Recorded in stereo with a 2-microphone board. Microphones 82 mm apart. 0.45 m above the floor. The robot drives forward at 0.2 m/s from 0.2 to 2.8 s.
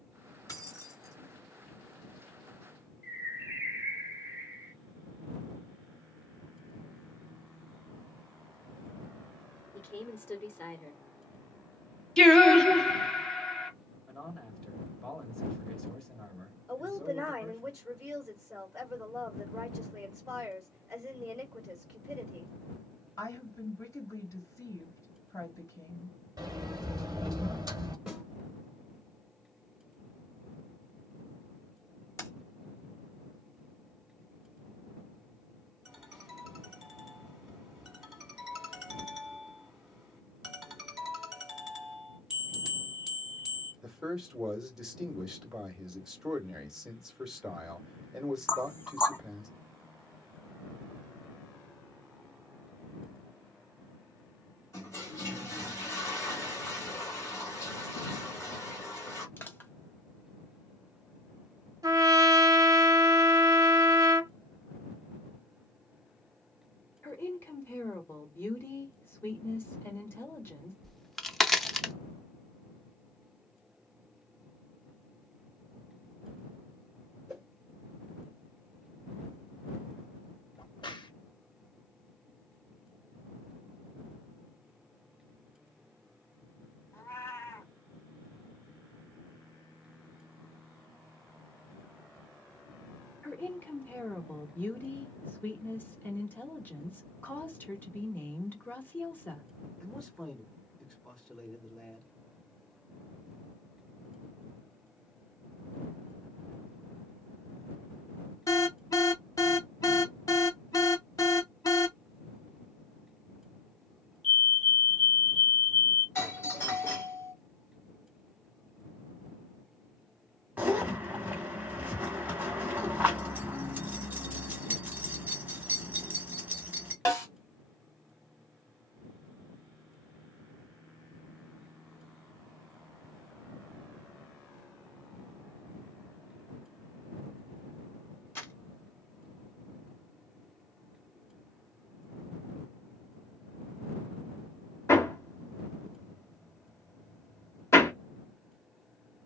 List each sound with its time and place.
0.5 s keys jangling: 40° left (ahead or behind), 1.6 m
3.0 s a bird: 20° right (ahead or behind), 1.3 m
9.7 s a woman speaking: 25° left (ahead or behind), 1.2 m
12.2 s singing: 5° left (ahead or behind), 0.8 m
14.1 s a man speaking: 5° left (ahead or behind), 1.6 m
16.7 s a woman speaking: 10° right (ahead or behind), 1.3 m
23.2 s a woman speaking: 40° left (ahead or behind), 1.9 m
26.4 s a sliding door: 50° right (ahead or behind), 1.1 m
28.1 s a snare drum: 5° right (ahead or behind), 2 m
32.2 s keys jangling: 35° left (ahead or behind), 0.9 m
35.9 s a ringtone: 5° right (ahead or behind), 1.5 m
42.3 s a bell: 5° right (ahead or behind), 1.4 m
43.8 s a man speaking: 5° right (ahead or behind), 1.6 m
48.5 s knocking: 25° left (ahead or behind), 0.8 m
54.7 s a toilet flushing: 35° left (ahead or behind), 1.9 m
59.4 s crushing: 25° left (ahead or behind), 1.0 m
61.8 s a trumpet: 45° right (ahead or behind), 0.7 m
67.0 s a woman speaking: 30° left (ahead or behind), 1.1 m
70.8 s a crack: centre (ahead or behind), 0.5 m
77.3 s a whoosh: 10° right (ahead or behind), 1.5 m
80.6 s a crack: 75° left (ahead or behind), 0.6 m
86.9 s a cat meowing: 30° left (ahead or behind), 0.7 m
93.2 s a woman speaking: 20° left (ahead or behind), 1.3 m
99.8 s a man speaking: 5° left (ahead or behind), 1.4 m
108.5 s an alarm: 45° left (ahead or behind), 0.6 m
114.2 s a fire alarm: centre (ahead or behind), 1.7 m
116.2 s a doorbell: 30° left (ahead or behind), 2.5 m
120.6 s a zipper: 20° right (ahead or behind), 1.1 m
127.0 s a snare drum: 35° left (ahead or behind), 2 m
138.3 s crumpling: 25° left (ahead or behind), 0.9 m
144.9 s hammering: 35° left (ahead or behind), 0.8 m